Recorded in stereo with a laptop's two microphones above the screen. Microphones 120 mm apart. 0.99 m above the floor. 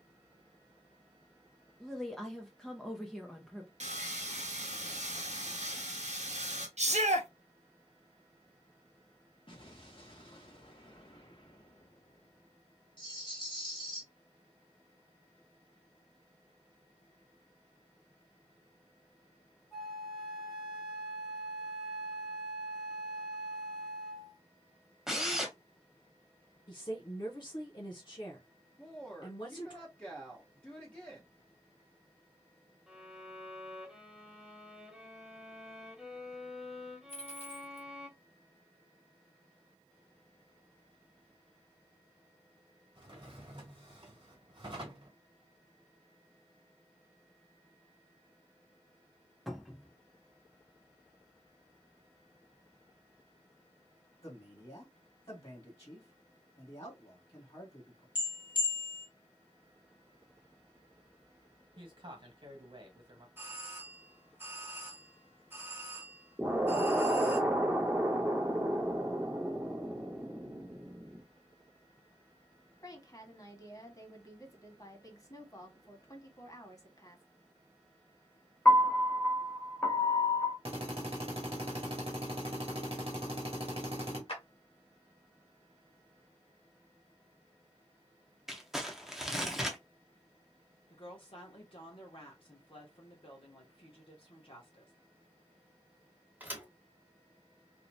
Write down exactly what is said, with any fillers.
Lily, I have come over here on purpose. Shit! He sat nervously in his chair. More. And once Keep it up, gal. Do it again. The maniac, the bandit chief, and the outlaw can hardly be called. He is caught and carried away with their mother. Frank had an idea they would be visited by a big snowfall before twenty-four hours had passed. The girls silently donned their wraps and fled from the building like fugitives from justice.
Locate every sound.
1.8 s a woman speaking: 5° left (ahead or behind), 0.6 m
3.8 s sawing: 75° right (ahead or behind), 0.8 m
6.8 s a shout: 70° right (ahead or behind), 1.0 m
9.5 s an explosion: 45° left (ahead or behind), 1.0 m
13.0 s a rattle: 40° left (ahead or behind), 1.2 m
19.7 s a flute: centre (ahead or behind), 0.8 m
25.1 s a drill: 5° right (ahead or behind), 1.2 m
26.7 s a woman speaking: 40° left (ahead or behind), 0.6 m
28.8 s a woman speaking: 10° left (ahead or behind), 0.9 m
32.9 s a violin: 5° right (ahead or behind), 1.1 m
37.1 s a dropped coin: 65° left (ahead or behind), 1.1 m
43.0 s a drawer: 45° right (ahead or behind), 1.3 m
49.5 s a cupboard door: centre (ahead or behind), 0.8 m
54.2 s a man speaking: 45° left (ahead or behind), 1.5 m
58.1 s a bell: 40° left (ahead or behind), 0.9 m
61.8 s a man speaking: 45° right (ahead or behind), 1.5 m
63.4 s a doorbell: 20° right (ahead or behind), 1.1 m
66.4 s an explosion: 10° right (ahead or behind), 0.8 m
72.8 s a woman speaking: 30° left (ahead or behind), 1.3 m
78.7 s a piano: 20° left (ahead or behind), 0.6 m
80.7 s a drill: 50° right (ahead or behind), 1.0 m
84.3 s a clap: 50° left (ahead or behind), 1.2 m
88.5 s crumpling: centre (ahead or behind), 0.5 m
90.9 s a woman speaking: 50° left (ahead or behind), 0.9 m
96.4 s a thud: 15° right (ahead or behind), 1.1 m